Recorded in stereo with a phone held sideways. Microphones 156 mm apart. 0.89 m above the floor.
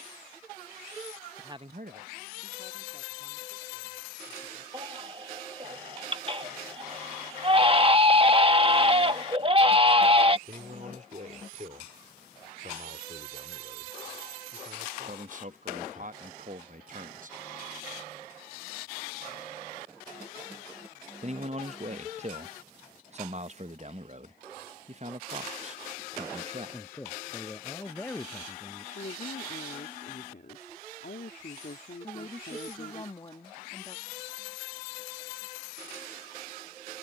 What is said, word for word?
Having heard of it. Tell himself going hot and cold by turns. Then he went on his way till, some miles further down the road, he found a fox. And trapped and fish. They were all very pleasant things. Maybe she could do one one and that's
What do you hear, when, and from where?
1.4 s a man speaking: 15° right (ahead or behind); by 4.6 s 30° right (ahead or behind)
4.7 s a baby crying: 35° right (ahead or behind)
10.5 s a man speaking: 50° right (ahead or behind)
15.1 s a man speaking: 55° right (ahead or behind)
21.2 s a man speaking: 45° right (ahead or behind)
26.7 s a man speaking: 15° left (ahead or behind)
28.9 s a woman speaking: 70° left (ahead or behind)
32.0 s a woman speaking: 30° left (ahead or behind)